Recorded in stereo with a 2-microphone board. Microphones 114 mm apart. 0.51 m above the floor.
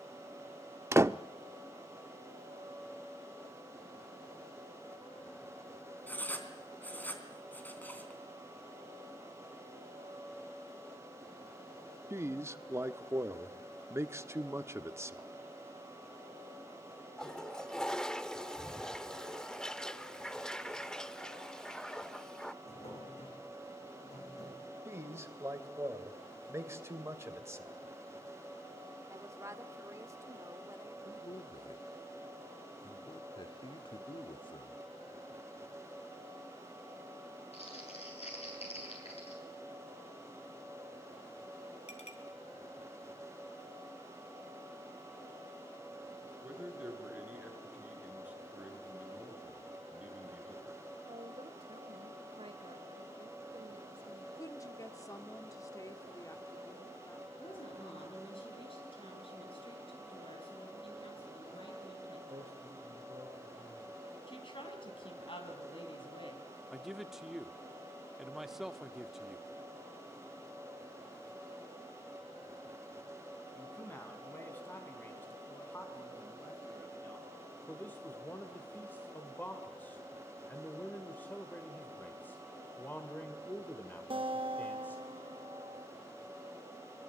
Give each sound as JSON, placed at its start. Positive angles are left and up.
{"t": 0.9, "sound": "a door slam", "side_deg": -25, "distance_m": 0.5}
{"t": 6.1, "sound": "writing", "side_deg": 15, "distance_m": 3.5}
{"t": 12.1, "sound": "a man speaking", "side_deg": -25, "distance_m": 1.0}
{"t": 17.2, "sound": "a toilet flushing", "side_deg": 5, "distance_m": 0.6}
{"t": 22.6, "sound": "a drawer", "side_deg": 85, "distance_m": 9.0}
{"t": 24.9, "sound": "a man speaking", "side_deg": -25, "distance_m": 2.5}
{"t": 29.1, "sound": "a woman speaking", "side_deg": -25, "distance_m": 1.6}
{"t": 31.1, "sound": "a man speaking", "side_deg": 50, "distance_m": 0.9}
{"t": 37.5, "sound": "crumpling", "side_deg": 70, "distance_m": 7.5}
{"t": 41.9, "sound": "a clink", "side_deg": 80, "distance_m": 3.5}
{"t": 46.4, "sound": "a man speaking", "side_deg": -15, "distance_m": 7.5}
{"t": 51.1, "sound": "a woman speaking", "side_deg": -60, "distance_m": 1.9}
{"t": 54.4, "sound": "a woman speaking", "side_deg": 30, "distance_m": 1.4}
{"t": 57.4, "sound": "a woman speaking", "side_deg": 55, "distance_m": 9.0}
{"t": 62.3, "sound": "a man speaking", "side_deg": -35, "distance_m": 8.0}
{"t": 64.3, "sound": "a woman speaking", "side_deg": 50, "distance_m": 4.0}
{"t": 66.7, "sound": "a man speaking", "side_deg": -5, "distance_m": 0.7}
{"t": 73.6, "sound": "a man speaking", "side_deg": 20, "distance_m": 4.5}
{"t": 77.7, "sound": "a man speaking", "side_deg": 15, "distance_m": 1.7}
{"t": 84.1, "sound": "a guitar", "side_deg": -55, "distance_m": 0.8}